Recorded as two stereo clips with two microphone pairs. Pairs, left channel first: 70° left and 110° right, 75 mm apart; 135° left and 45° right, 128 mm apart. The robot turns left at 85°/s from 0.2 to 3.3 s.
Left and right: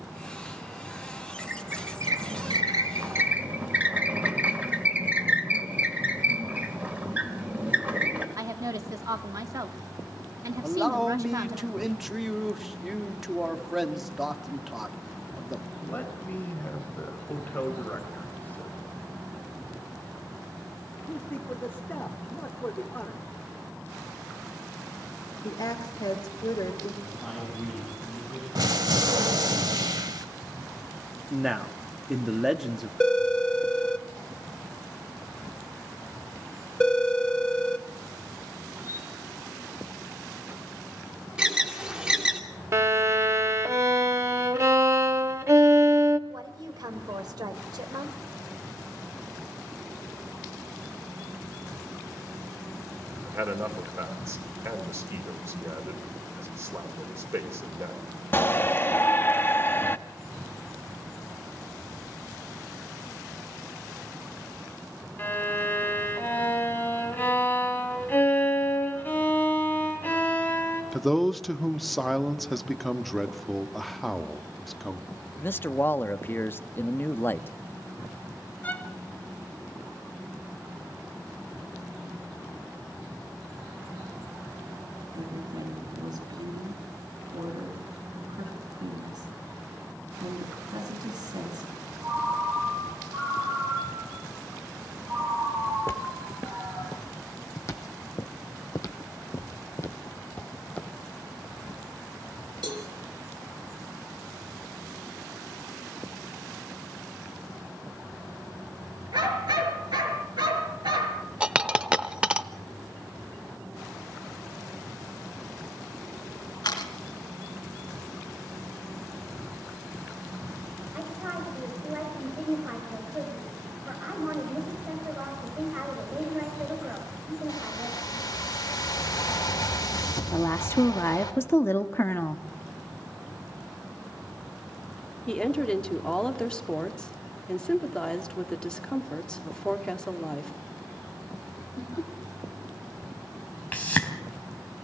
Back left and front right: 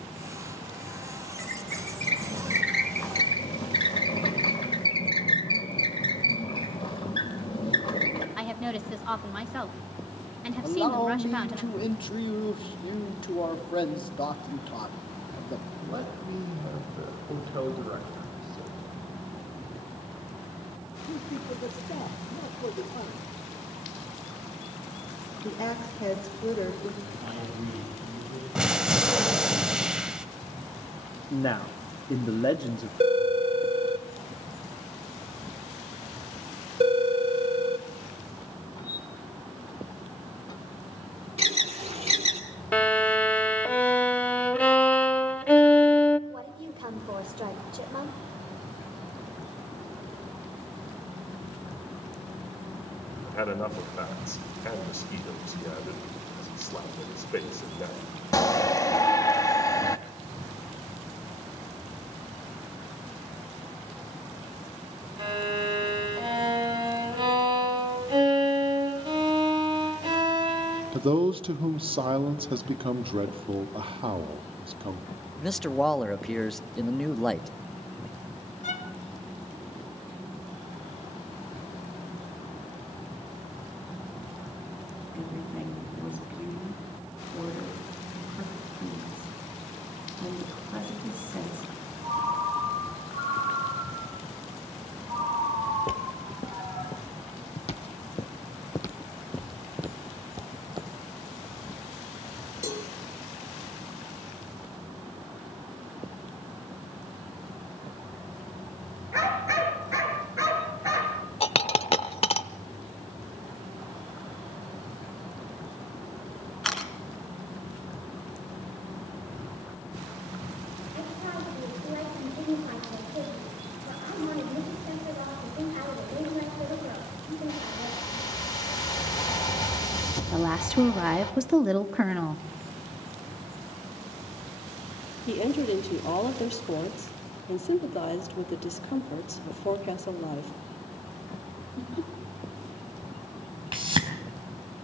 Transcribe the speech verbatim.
I have noticed this often myself, and have seen them rush about. Allow me to introduce you to our friends Dot and Tot. Let me have the hotel director. This is for the staff, not for the time. The axe head splitter is now in the legends of had enough of bats and mosquitoes, he added, as he slapped at his face and neck. To those to whom silence has become dreadful, a howl has come. Mister Waller appears in a new light. Everything was beauty, order, and perfect cleanness, and with the pleasantest sense do everything dignified as I could here, for I wanted Missus Spencer Ross to think I was a ladylike little girl, even if I wasn't. The last to arrive was the Little Colonel. He entered into all of their sports and sympathized with the discomforts of forecastle life.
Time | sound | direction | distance
1.4 | a squeak | 15° right | 1.8 m
8.4 | a woman speaking | 125° right | 1.2 m
10.6 | a man speaking | 165° left | 1.3 m
15.8 | a man speaking | 5° left | 3 m
21.1 | a man speaking | 130° left | 1.2 m
25.4 | a woman speaking | 80° left | 3 m
27.0 | a man speaking | 20° right | 6 m
28.6 | an explosion | 130° right | 0.9 m
31.3 | a man speaking | 165° left | 0.9 m
33.0 | a phone ringing | 5° right | 1.1 m
38.8 | a squeak | 165° right | 2.5 m
41.4 | an alarm | 35° right | 2.5 m
42.7 | a violin | 150° right | 0.7 m
46.3 | a woman speaking | 95° right | 2 m
53.3 | a man speaking | 155° right | 2 m
58.3 | a shout | 95° left | 0.7 m
65.2 | a violin | 10° left | 2.5 m
70.9 | a man speaking | 15° right | 1.0 m
75.4 | a man speaking | 50° left | 0.6 m
78.6 | a violin | 135° left | 1.5 m
85.1 | a woman speaking | 125° right | 5.5 m
92.0 | a ringtone | 65° right | 7 m
95.9 | footsteps | 120° left | 2.5 m
102.6 | a cowbell | 115° right | 4.5 m
109.1 | a dog barking | 110° right | 5 m
111.4 | a dropped coin | 175° left | 0.8 m
116.6 | a camera shutter | 50° left | 2.5 m
120.9 | a woman speaking | 45° right | 3.5 m
127.5 | a whoosh | 80° left | 3 m
130.3 | a woman speaking | 40° left | 0.9 m
135.3 | a woman speaking | 145° left | 1.3 m
141.8 | laughter | 100° left | 1.9 m
143.7 | a whoosh | 5° left | 3.5 m